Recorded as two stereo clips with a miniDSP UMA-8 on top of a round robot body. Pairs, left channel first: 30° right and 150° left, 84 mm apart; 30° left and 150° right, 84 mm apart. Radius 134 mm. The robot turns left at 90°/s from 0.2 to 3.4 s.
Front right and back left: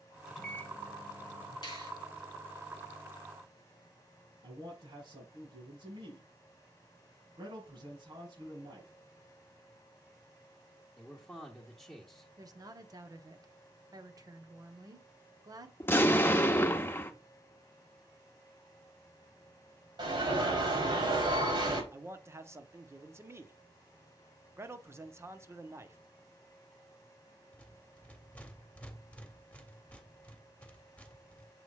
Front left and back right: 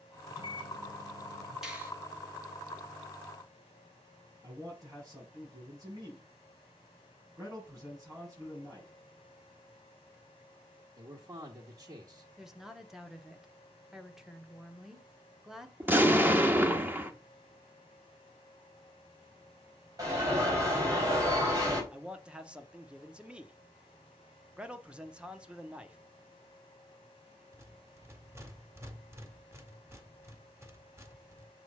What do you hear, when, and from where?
0.3 s a microwave: 70° left, 2.0 m; by 1.5 s 45° right, 2.0 m
1.6 s a finger snap: 65° right, 5.5 m; by 1.9 s 90° right, 5.5 m
4.4 s a man speaking: 165° left, 5.5 m
11.0 s a man speaking: 115° right, 1.2 m
12.4 s a woman speaking: 125° left, 1.3 m
15.8 s an explosion: 90° right, 1.1 m
20.0 s an alarm: 160° left, 4 m
21.9 s a man speaking: 140° left, 1.0 m
27.5 s a rattle: 100° right, 1.6 m